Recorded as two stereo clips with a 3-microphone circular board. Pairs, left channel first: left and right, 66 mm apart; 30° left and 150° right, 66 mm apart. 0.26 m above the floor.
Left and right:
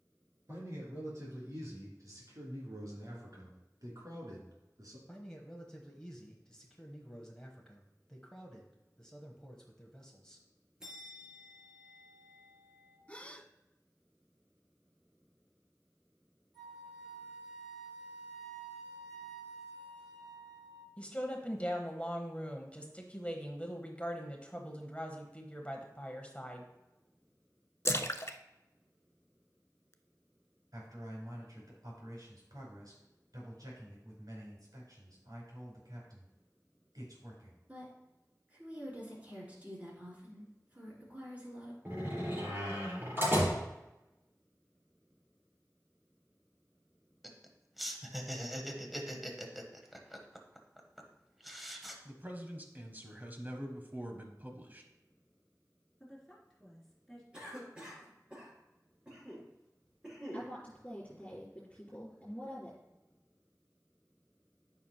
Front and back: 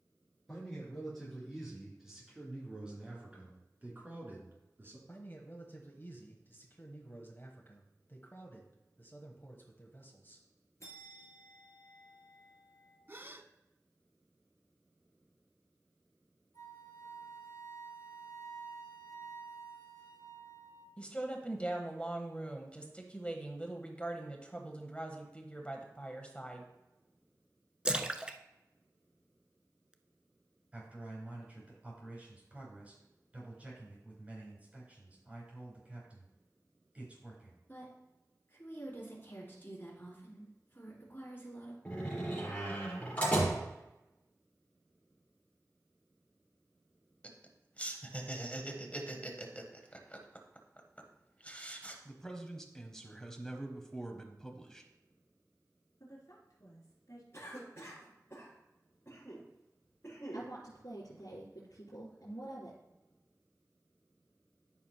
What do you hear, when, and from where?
0.5 s a man speaking: 50° right, 4 m; by 5.0 s 100° right, 3 m
5.1 s a man speaking: 20° left, 1.1 m
10.8 s a bell: 10° right, 2.5 m
13.1 s a gasp: 160° left, 0.5 m
16.5 s a flute: 5° left, 2 m
21.0 s a woman speaking: 65° left, 1.1 m
27.9 s a splash: 135° left, 0.5 m
30.7 s a man speaking: 85° right, 4 m
37.7 s a woman speaking: 25° right, 3.5 m
41.9 s a door slam: 35° right, 4.5 m
47.2 s laughter: 5° right, 1.2 m
52.0 s a man speaking: 50° right, 1.2 m
56.0 s a woman speaking: 5° left, 3.5 m
57.3 s a cough: 20° right, 4 m
60.3 s a woman speaking: 20° left, 4 m